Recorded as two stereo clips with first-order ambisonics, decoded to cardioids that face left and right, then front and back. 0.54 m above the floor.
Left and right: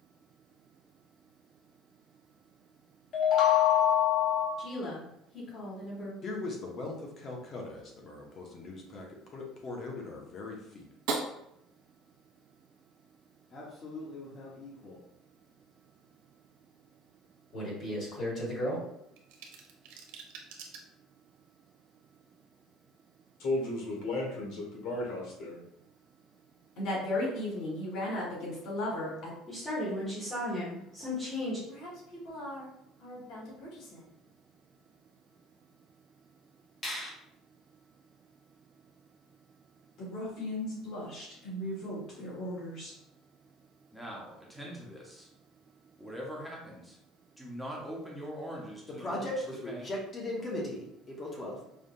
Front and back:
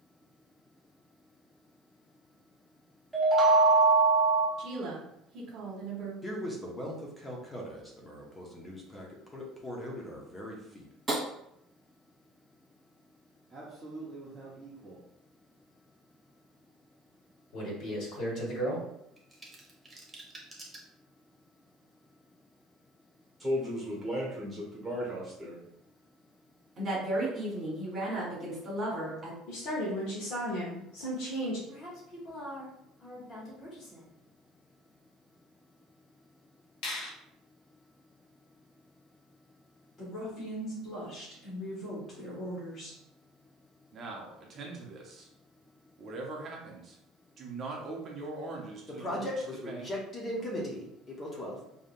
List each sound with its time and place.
3.1 s a chime: 105° left, 0.5 m
4.6 s a woman speaking: 145° left, 1.1 m
6.2 s a man speaking: 70° left, 0.7 m
11.1 s tapping: 95° right, 0.7 m
13.5 s a man speaking: 120° left, 0.7 m
17.5 s a man speaking: 35° left, 2 m
19.2 s a crack: 95° right, 0.6 m
23.4 s a man speaking: 95° left, 1.4 m
26.8 s a woman speaking: 115° left, 1.6 m
29.5 s a woman speaking: 10° left, 1.1 m
31.7 s a woman speaking: 55° left, 1.6 m
36.8 s a finger snap: 20° left, 1.5 m
40.0 s a woman speaking: 60° left, 1.5 m
43.9 s a man speaking: straight behind, 0.7 m
48.9 s a man speaking: 45° left, 0.7 m